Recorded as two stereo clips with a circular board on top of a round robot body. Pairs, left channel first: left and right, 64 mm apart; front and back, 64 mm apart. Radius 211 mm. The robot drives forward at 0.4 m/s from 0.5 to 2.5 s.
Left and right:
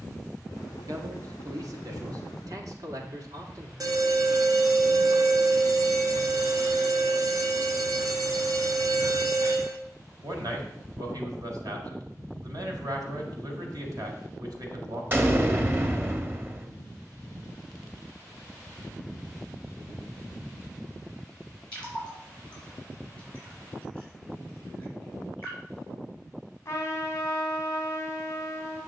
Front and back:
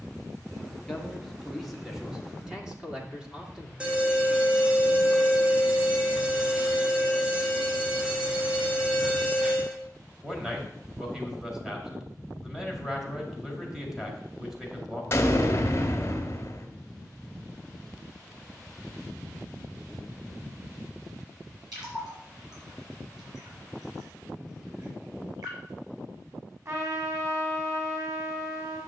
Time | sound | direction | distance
0.9 | a man speaking | 80° right | 2 m
3.8 | an alarm | 105° right | 1.7 m
10.2 | a man speaking | 95° right | 2.5 m
15.1 | an explosion | 40° right | 1.5 m
21.7 | a splash | 160° left | 3.5 m
26.6 | a trumpet | 140° left | 2.0 m